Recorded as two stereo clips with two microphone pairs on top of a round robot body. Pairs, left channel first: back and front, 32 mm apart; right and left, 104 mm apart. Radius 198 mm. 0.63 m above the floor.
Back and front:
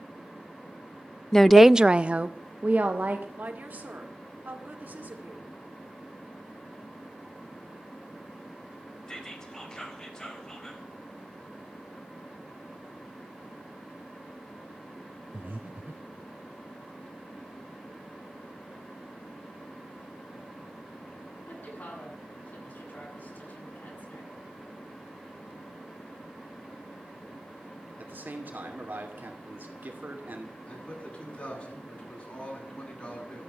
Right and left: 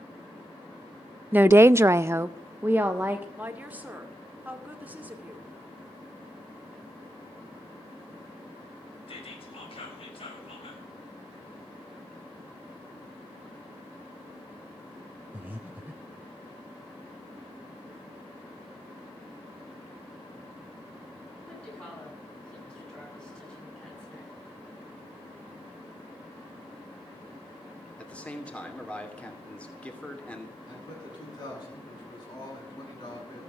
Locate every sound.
1.3 s a woman speaking: 145° left, 0.5 m; by 3.2 s 20° left, 1.1 m
3.3 s a woman speaking: 20° left, 2 m
9.1 s whispering: 115° right, 4.5 m
15.3 s breathing: 20° left, 0.5 m
21.5 s a woman speaking: 170° right, 8.5 m
28.0 s a man speaking: 10° right, 2.5 m
30.7 s a man speaking: 135° right, 8.5 m